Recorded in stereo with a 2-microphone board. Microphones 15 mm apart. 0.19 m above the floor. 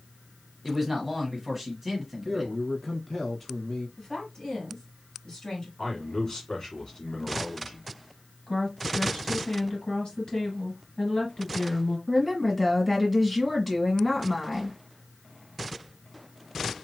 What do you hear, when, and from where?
0.6 s a man speaking: 5° right (ahead or behind), 1.1 m
2.2 s a man speaking: 25° left (ahead or behind), 1.6 m
4.0 s a woman speaking: 40° left (ahead or behind), 2.5 m
5.8 s a man speaking: 45° left (ahead or behind), 2 m
8.5 s a woman speaking: 65° left (ahead or behind), 2 m
12.1 s a woman speaking: 5° left (ahead or behind), 2 m